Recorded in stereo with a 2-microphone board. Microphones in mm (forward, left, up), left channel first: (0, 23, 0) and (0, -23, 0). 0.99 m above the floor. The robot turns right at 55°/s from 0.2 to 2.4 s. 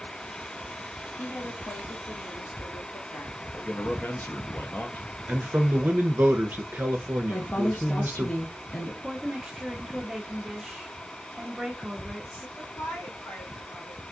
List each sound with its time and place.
1.2 s a woman speaking: 75° left, 1.8 m; by 3.4 s 145° left, 1.8 m
3.5 s a man speaking: 35° left (ahead or behind), 0.7 m
5.3 s a man speaking: 45° right (ahead or behind), 0.7 m
7.3 s a woman speaking: 40° left (ahead or behind), 0.9 m
9.0 s a woman speaking: 15° right (ahead or behind), 0.7 m
12.6 s a woman speaking: 70° left (ahead or behind), 2.5 m